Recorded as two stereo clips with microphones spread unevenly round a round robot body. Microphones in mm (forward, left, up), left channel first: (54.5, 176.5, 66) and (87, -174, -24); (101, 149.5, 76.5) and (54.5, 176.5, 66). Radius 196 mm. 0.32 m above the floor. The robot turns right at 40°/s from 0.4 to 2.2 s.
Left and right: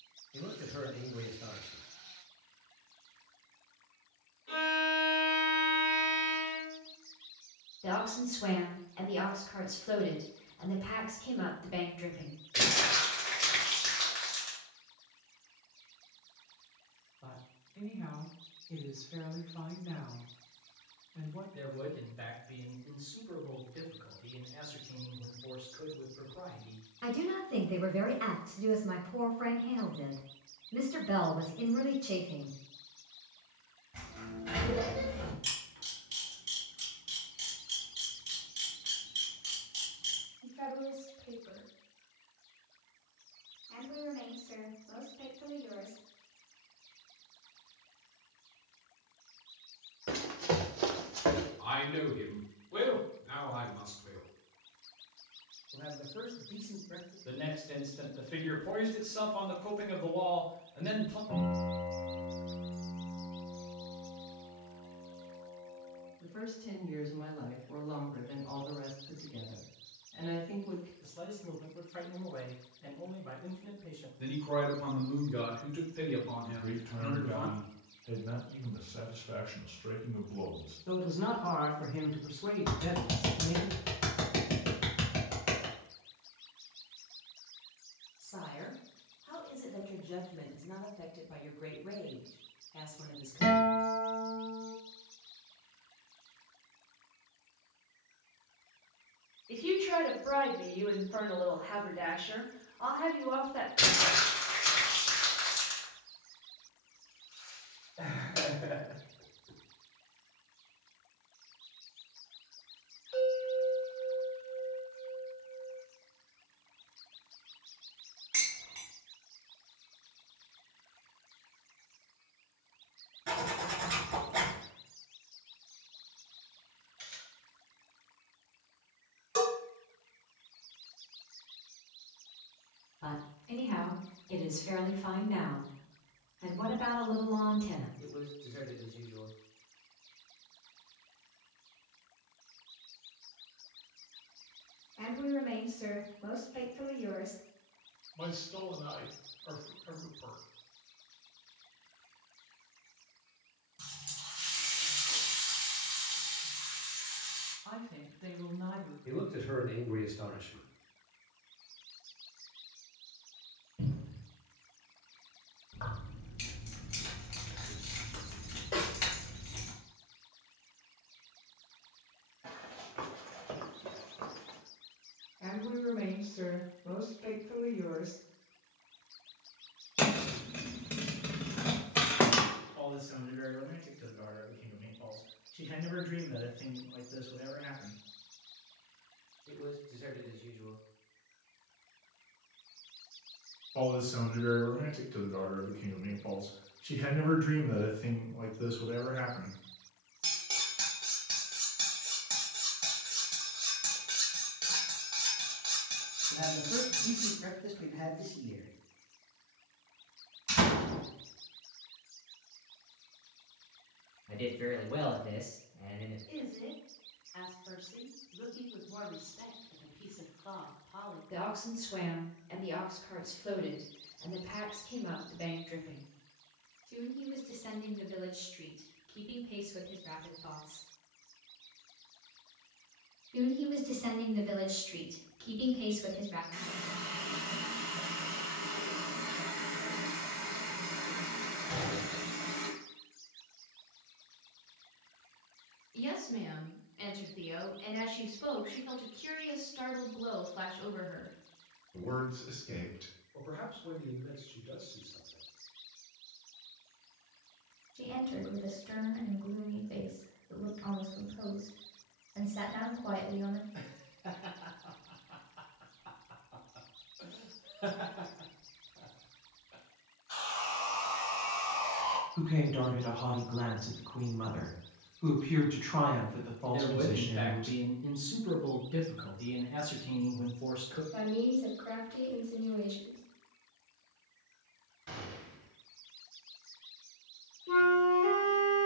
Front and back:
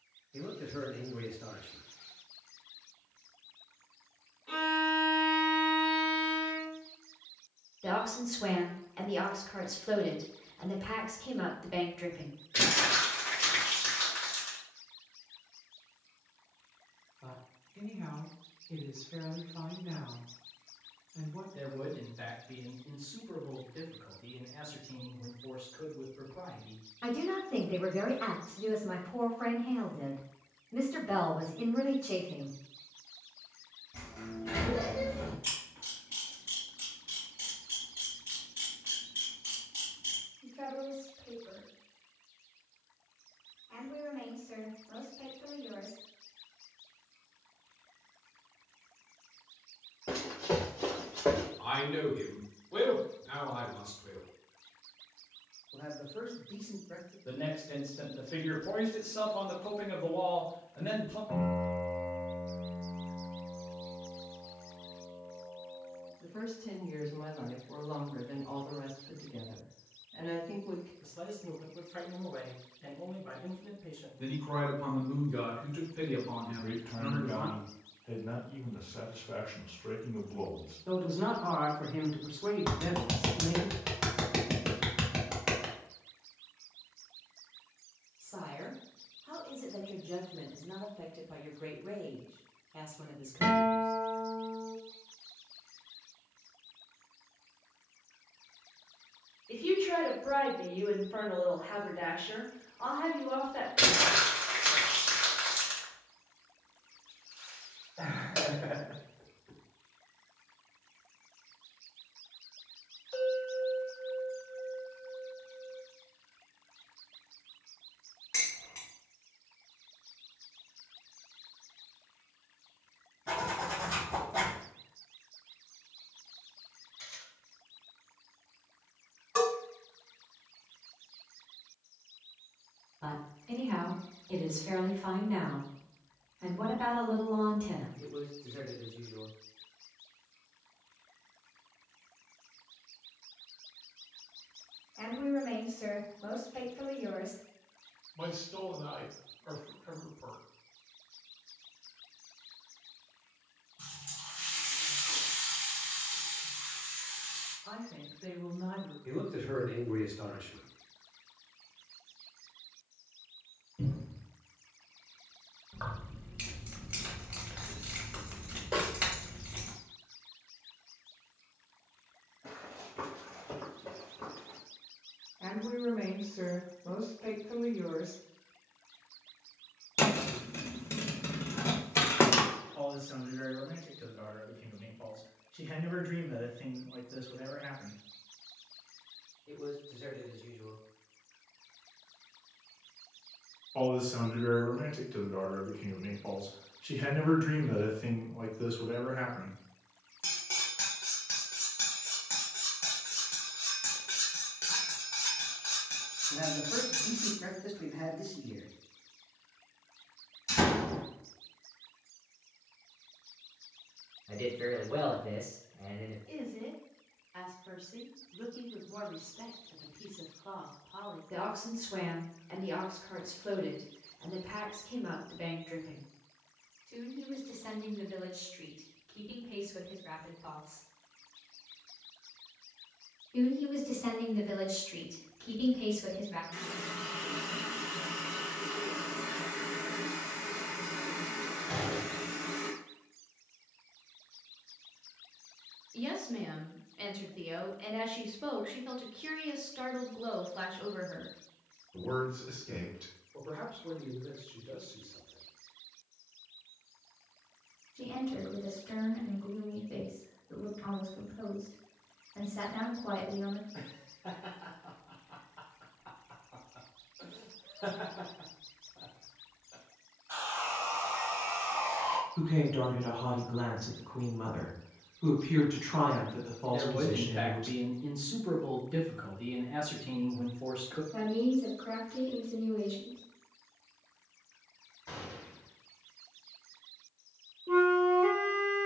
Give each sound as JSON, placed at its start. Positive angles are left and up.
{"t": 0.3, "sound": "a man speaking", "azimuth_deg": -125, "distance_m": 0.9}
{"t": 4.5, "sound": "a violin", "azimuth_deg": 35, "distance_m": 1.8}
{"t": 7.8, "sound": "a woman speaking", "azimuth_deg": 75, "distance_m": 1.2}
{"t": 12.5, "sound": "crumpling", "azimuth_deg": -25, "distance_m": 1.5}
{"t": 17.2, "sound": "a woman speaking", "azimuth_deg": -165, "distance_m": 0.9}
{"t": 21.5, "sound": "a man speaking", "azimuth_deg": -145, "distance_m": 1.6}
{"t": 27.0, "sound": "a woman speaking", "azimuth_deg": -80, "distance_m": 1.3}
{"t": 33.9, "sound": "a sliding door", "azimuth_deg": -10, "distance_m": 1.1}
{"t": 35.4, "sound": "a camera shutter", "azimuth_deg": -150, "distance_m": 0.9}
{"t": 40.4, "sound": "a woman speaking", "azimuth_deg": 160, "distance_m": 1.1}
{"t": 43.7, "sound": "a woman speaking", "azimuth_deg": -115, "distance_m": 1.3}
{"t": 50.1, "sound": "running footsteps", "azimuth_deg": -35, "distance_m": 1.1}
{"t": 51.6, "sound": "a man speaking", "azimuth_deg": 65, "distance_m": 1.6}
{"t": 55.7, "sound": "a man speaking", "azimuth_deg": 30, "distance_m": 1.6}
{"t": 57.2, "sound": "a man speaking", "azimuth_deg": -15, "distance_m": 1.1}
{"t": 61.3, "sound": "a piano", "azimuth_deg": -170, "distance_m": 1.5}
{"t": 66.2, "sound": "a woman speaking", "azimuth_deg": -5, "distance_m": 1.4}
{"t": 71.0, "sound": "a man speaking", "azimuth_deg": 55, "distance_m": 1.8}
{"t": 74.2, "sound": "a man speaking", "azimuth_deg": -145, "distance_m": 1.4}
{"t": 76.5, "sound": "a man speaking", "azimuth_deg": -95, "distance_m": 1.2}
{"t": 80.9, "sound": "a man speaking", "azimuth_deg": 130, "distance_m": 1.0}
{"t": 82.7, "sound": "a clap", "azimuth_deg": 120, "distance_m": 0.7}
{"t": 88.2, "sound": "a woman speaking", "azimuth_deg": 120, "distance_m": 1.6}
{"t": 93.4, "sound": "a guitar", "azimuth_deg": 120, "distance_m": 1.3}
{"t": 99.5, "sound": "a woman speaking", "azimuth_deg": 20, "distance_m": 1.3}
{"t": 103.8, "sound": "crumpling", "azimuth_deg": 130, "distance_m": 1.6}
{"t": 108.0, "sound": "laughter", "azimuth_deg": -170, "distance_m": 1.2}
{"t": 113.1, "sound": "a bell", "azimuth_deg": 50, "distance_m": 1.4}
{"t": 118.3, "sound": "dishes clattering", "azimuth_deg": -15, "distance_m": 0.9}
{"t": 123.3, "sound": "a zipper", "azimuth_deg": -115, "distance_m": 1.0}
{"t": 127.0, "sound": "a camera shutter", "azimuth_deg": -40, "distance_m": 1.6}
{"t": 129.3, "sound": "a bell", "azimuth_deg": -120, "distance_m": 1.3}
{"t": 133.0, "sound": "a woman speaking", "azimuth_deg": 115, "distance_m": 1.6}
{"t": 138.0, "sound": "a man speaking", "azimuth_deg": -160, "distance_m": 1.1}
{"t": 145.0, "sound": "a woman speaking", "azimuth_deg": -10, "distance_m": 1.4}
{"t": 148.2, "sound": "a man speaking", "azimuth_deg": -175, "distance_m": 1.1}
{"t": 153.8, "sound": "a running tap", "azimuth_deg": -75, "distance_m": 0.6}
{"t": 157.7, "sound": "a woman speaking", "azimuth_deg": -140, "distance_m": 1.2}
{"t": 159.1, "sound": "a man speaking", "azimuth_deg": 170, "distance_m": 1.1}
{"t": 163.8, "sound": "a cupboard door", "azimuth_deg": -100, "distance_m": 1.2}
{"t": 165.7, "sound": "keys jangling", "azimuth_deg": 95, "distance_m": 1.1}
{"t": 168.7, "sound": "a snare drum", "azimuth_deg": 135, "distance_m": 1.5}
{"t": 172.4, "sound": "running footsteps", "azimuth_deg": -135, "distance_m": 1.1}
{"t": 175.4, "sound": "a woman speaking", "azimuth_deg": -175, "distance_m": 1.1}
{"t": 180.0, "sound": "a thud", "azimuth_deg": -5, "distance_m": 0.5}
{"t": 182.8, "sound": "a man speaking", "azimuth_deg": 35, "distance_m": 1.7}
{"t": 189.5, "sound": "a man speaking", "azimuth_deg": -120, "distance_m": 1.6}
{"t": 193.8, "sound": "a man speaking", "azimuth_deg": 140, "distance_m": 1.1}
{"t": 200.2, "sound": "cutlery clinking", "azimuth_deg": -40, "distance_m": 0.6}
{"t": 206.3, "sound": "a man speaking", "azimuth_deg": 20, "distance_m": 1.3}
{"t": 210.5, "sound": "a door slam", "azimuth_deg": -40, "distance_m": 1.4}
{"t": 214.3, "sound": "a man speaking", "azimuth_deg": 135, "distance_m": 1.5}
{"t": 216.3, "sound": "a woman speaking", "azimuth_deg": -160, "distance_m": 1.1}
{"t": 221.3, "sound": "a woman speaking", "azimuth_deg": 180, "distance_m": 1.0}
{"t": 226.9, "sound": "a woman speaking", "azimuth_deg": -115, "distance_m": 1.7}
{"t": 233.3, "sound": "a woman speaking", "azimuth_deg": -60, "distance_m": 1.3}
{"t": 236.5, "sound": "a running tap", "azimuth_deg": -35, "distance_m": 1.3}
{"t": 241.7, "sound": "a gunshot", "azimuth_deg": 50, "distance_m": 1.2}
{"t": 245.9, "sound": "a woman speaking", "azimuth_deg": 105, "distance_m": 1.0}
{"t": 251.9, "sound": "a man speaking", "azimuth_deg": -175, "distance_m": 0.9}
{"t": 253.3, "sound": "a man speaking", "azimuth_deg": 140, "distance_m": 1.2}
{"t": 257.9, "sound": "a woman speaking", "azimuth_deg": -65, "distance_m": 1.0}
{"t": 263.7, "sound": "laughter", "azimuth_deg": -80, "distance_m": 1.1}
{"t": 270.3, "sound": "sawing", "azimuth_deg": 145, "distance_m": 1.2}
{"t": 272.4, "sound": "a woman speaking", "azimuth_deg": -150, "distance_m": 0.8}
{"t": 276.7, "sound": "a man speaking", "azimuth_deg": 90, "distance_m": 1.0}
{"t": 281.1, "sound": "a woman speaking", "azimuth_deg": -145, "distance_m": 1.4}
{"t": 285.1, "sound": "a gunshot", "azimuth_deg": -45, "distance_m": 1.1}
{"t": 287.7, "sound": "a flute", "azimuth_deg": 110, "distance_m": 0.8}